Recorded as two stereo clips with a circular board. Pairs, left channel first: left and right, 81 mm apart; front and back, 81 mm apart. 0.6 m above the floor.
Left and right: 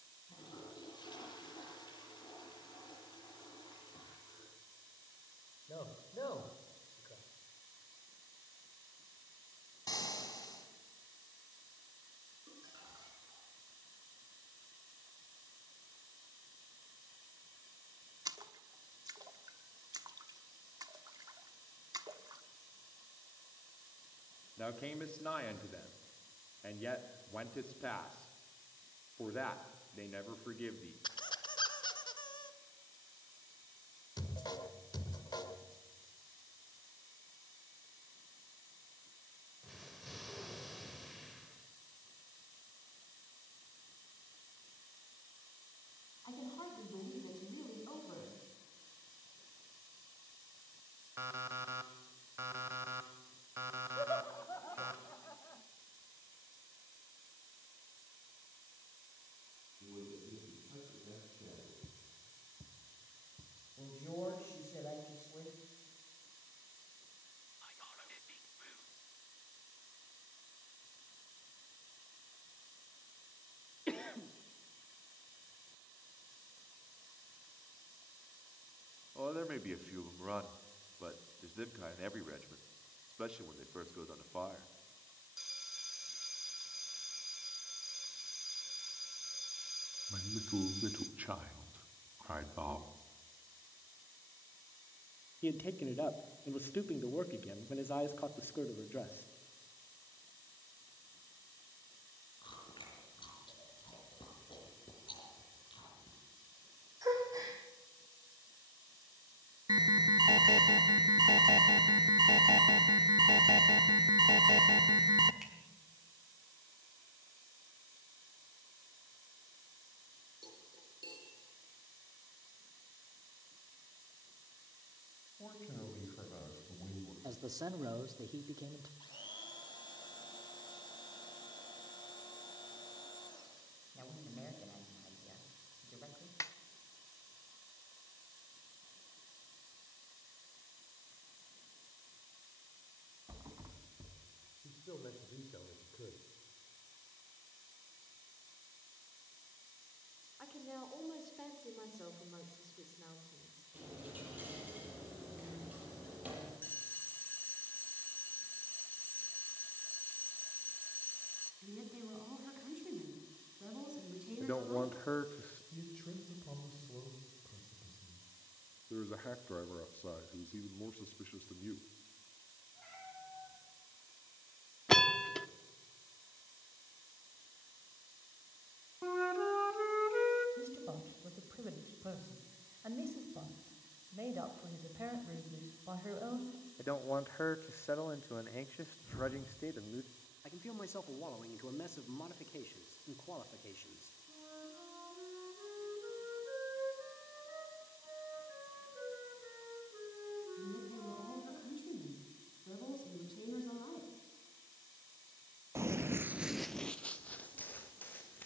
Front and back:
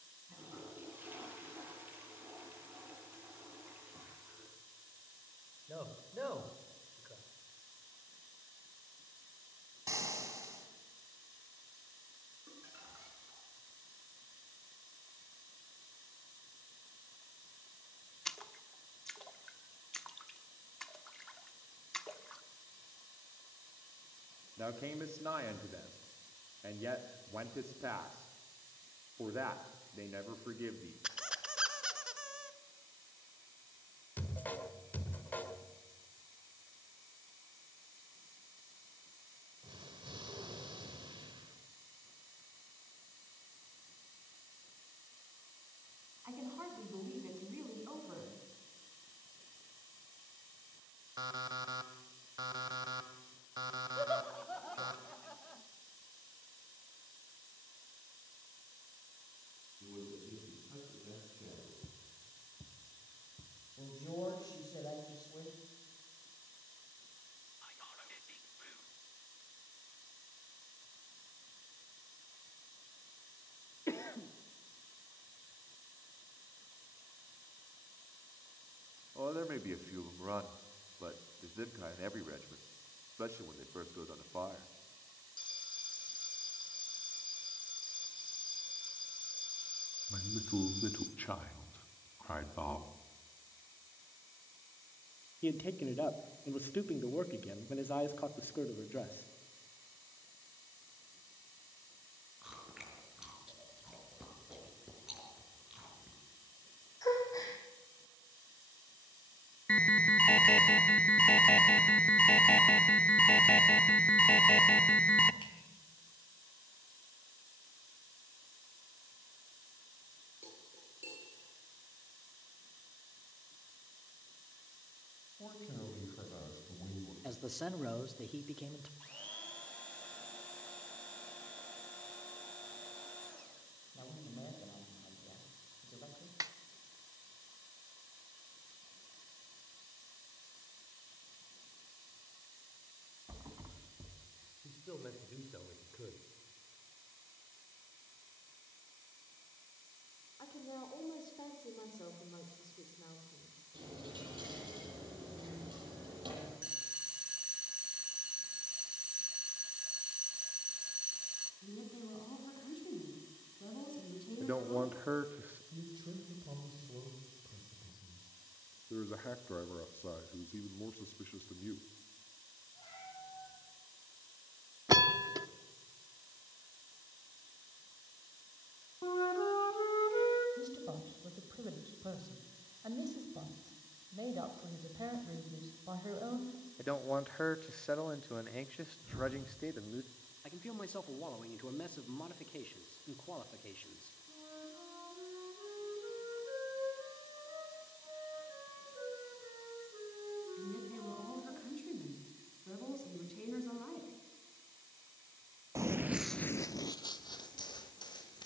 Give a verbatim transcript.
No, no. Okay. Now came its nigh unto them, and yet went its pass, for that they never forgive thee. I can hardly believe it's really over. It was as if he touched a vast shadow. Well, George, you said anxiously. I got a big food. Oh, there may be a few of them run, but there's them kind in every regiment, especially when they first goes under fire. My little, little child, cried Bob. He had taken it up and was stooping to work again when his eyes caught the skirt of her dress. Fortunately for us, the wind was... As the sun rose, the heat became intolerable. Now we need Americanizing that idea directly. He still meant to do so if he could. I can now almost fancy myself amongst the six mountains. And yet they were all her countrymen, rebels and retainers. I don't want her to... He treads upon the slope precipices. There is a hack driver outside who's even more suspicious than you. Mister Bunce was a privileged person, and Missus Bunce made up for his apparent rudeness by her own... I don't want her to settle into an anxious, drudging state of mood. I can feel myself wallowing into a mess of modifications and qualifications. And yet they were all her countrymen, rebels and retainers alike.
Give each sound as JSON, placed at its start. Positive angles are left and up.
{"t": 0.3, "sound": "a toilet flushing", "azimuth_deg": 115, "distance_m": 7.0}
{"t": 5.7, "sound": "a man speaking", "azimuth_deg": 105, "distance_m": 3.0}
{"t": 9.9, "sound": "frying", "azimuth_deg": 130, "distance_m": 3.5}
{"t": 12.5, "sound": "crumpling", "azimuth_deg": -125, "distance_m": 9.0}
{"t": 18.2, "sound": "a splash", "azimuth_deg": -85, "distance_m": 1.1}
{"t": 24.6, "sound": "a man speaking", "azimuth_deg": 155, "distance_m": 1.4}
{"t": 31.0, "sound": "a squeak", "azimuth_deg": 100, "distance_m": 1.4}
{"t": 34.2, "sound": "a man speaking", "azimuth_deg": 65, "distance_m": 2.0}
{"t": 39.6, "sound": "an explosion", "azimuth_deg": 180, "distance_m": 1.8}
{"t": 46.2, "sound": "a woman speaking", "azimuth_deg": 120, "distance_m": 5.5}
{"t": 51.2, "sound": "an alarm clock", "azimuth_deg": -145, "distance_m": 1.9}
{"t": 54.0, "sound": "laughter", "azimuth_deg": 70, "distance_m": 1.3}
{"t": 59.8, "sound": "a man speaking", "azimuth_deg": -120, "distance_m": 6.5}
{"t": 61.8, "sound": "footsteps", "azimuth_deg": -55, "distance_m": 1.8}
{"t": 63.8, "sound": "a man speaking", "azimuth_deg": 35, "distance_m": 4.0}
{"t": 67.6, "sound": "whispering", "azimuth_deg": 40, "distance_m": 0.9}
{"t": 73.9, "sound": "a cough", "azimuth_deg": 15, "distance_m": 1.3}
{"t": 79.2, "sound": "a man speaking", "azimuth_deg": -165, "distance_m": 1.2}
{"t": 85.4, "sound": "a bell", "azimuth_deg": -5, "distance_m": 1.3}
{"t": 90.1, "sound": "a man speaking", "azimuth_deg": -40, "distance_m": 1.4}
{"t": 95.4, "sound": "a man speaking", "azimuth_deg": 45, "distance_m": 1.4}
{"t": 102.4, "sound": "chewing", "azimuth_deg": 95, "distance_m": 7.0}
{"t": 107.0, "sound": "a gasp", "azimuth_deg": -45, "distance_m": 5.0}
{"t": 109.7, "sound": "an alarm", "azimuth_deg": -75, "distance_m": 0.8}
{"t": 115.4, "sound": "a finger snap", "azimuth_deg": -5, "distance_m": 5.0}
{"t": 120.4, "sound": "cutlery clinking", "azimuth_deg": -120, "distance_m": 7.0}
{"t": 125.4, "sound": "a man speaking", "azimuth_deg": 40, "distance_m": 4.0}
{"t": 127.2, "sound": "a man speaking", "azimuth_deg": -90, "distance_m": 1.0}
{"t": 129.0, "sound": "a blender", "azimuth_deg": 75, "distance_m": 3.5}
{"t": 133.9, "sound": "a man speaking", "azimuth_deg": 15, "distance_m": 3.5}
{"t": 136.4, "sound": "a snare drum", "azimuth_deg": 140, "distance_m": 0.6}
{"t": 143.3, "sound": "a thud", "azimuth_deg": -135, "distance_m": 2.0}
{"t": 144.6, "sound": "a man speaking", "azimuth_deg": 80, "distance_m": 1.9}
{"t": 150.4, "sound": "a woman speaking", "azimuth_deg": 5, "distance_m": 2.5}
{"t": 153.7, "sound": "a dropped coin", "azimuth_deg": -160, "distance_m": 9.5}
{"t": 156.6, "sound": "a bell", "azimuth_deg": 115, "distance_m": 1.1}
{"t": 161.6, "sound": "a woman speaking", "azimuth_deg": -10, "distance_m": 5.0}
{"t": 164.4, "sound": "a man speaking", "azimuth_deg": 135, "distance_m": 0.8}
{"t": 165.7, "sound": "a man speaking", "azimuth_deg": 170, "distance_m": 3.0}
{"t": 168.9, "sound": "a man speaking", "azimuth_deg": 40, "distance_m": 0.8}
{"t": 172.8, "sound": "a cat meowing", "azimuth_deg": 10, "distance_m": 7.0}
{"t": 174.9, "sound": "a bell", "azimuth_deg": 170, "distance_m": 0.9}
{"t": 179.0, "sound": "a flute", "azimuth_deg": -5, "distance_m": 2.0}
{"t": 180.6, "sound": "a woman speaking", "azimuth_deg": -145, "distance_m": 3.0}
{"t": 186.8, "sound": "a man speaking", "azimuth_deg": 75, "distance_m": 0.6}
{"t": 189.0, "sound": "a whoosh", "azimuth_deg": 145, "distance_m": 6.0}
{"t": 190.4, "sound": "a man speaking", "azimuth_deg": 60, "distance_m": 1.2}
{"t": 194.3, "sound": "a flute", "azimuth_deg": -145, "distance_m": 6.0}
{"t": 200.6, "sound": "a woman speaking", "azimuth_deg": 80, "distance_m": 5.0}
{"t": 205.8, "sound": "running footsteps", "azimuth_deg": -140, "distance_m": 1.0}